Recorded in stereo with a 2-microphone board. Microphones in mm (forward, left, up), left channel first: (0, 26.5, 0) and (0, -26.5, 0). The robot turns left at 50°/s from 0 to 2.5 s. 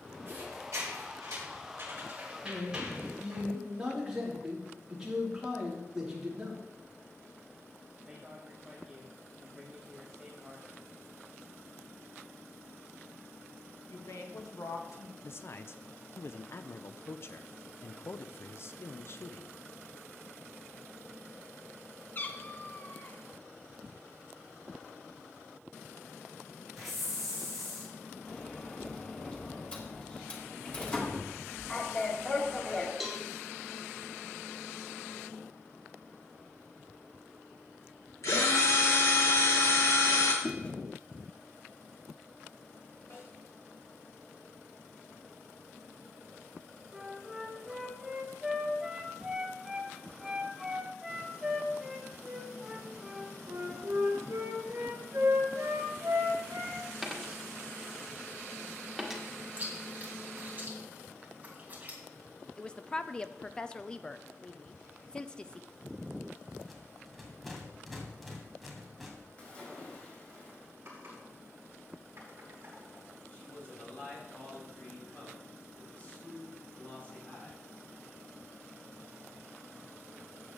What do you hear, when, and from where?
0.3 s a squeak: 50° right (ahead or behind), 4 m; by 3.4 s 15° right (ahead or behind), 4 m
2.4 s a man speaking: 15° right (ahead or behind), 4 m
8.0 s a man speaking: 15° right (ahead or behind), 1.4 m
13.9 s a woman speaking: 70° left (ahead or behind), 1.9 m
15.2 s a man speaking: 50° left (ahead or behind), 0.6 m
22.1 s a cat meowing: 35° left (ahead or behind), 1.0 m
26.8 s a hiss: centre (ahead or behind), 4.5 m
28.3 s a sliding door: 20° left (ahead or behind), 1.8 m
33.0 s a cowbell: 5° right (ahead or behind), 1.5 m
38.2 s a drill: 70° left (ahead or behind), 2.5 m
40.4 s chewing: 15° left (ahead or behind), 1.1 m
43.1 s a snare drum: 70° left (ahead or behind), 3 m
46.9 s a flute: 10° right (ahead or behind), 1.4 m
53.5 s a flute: 70° right (ahead or behind), 3.5 m
57.0 s a dropped coin: 5° right (ahead or behind), 1.4 m
59.6 s chewing: 35° right (ahead or behind), 2.5 m
62.6 s a woman speaking: 15° left (ahead or behind), 0.6 m
66.6 s a rattle: centre (ahead or behind), 2.5 m
69.4 s a splash: 20° left (ahead or behind), 4 m
70.8 s typing on a keyboard: 45° right (ahead or behind), 5.5 m
73.3 s a man speaking: 30° left (ahead or behind), 4.5 m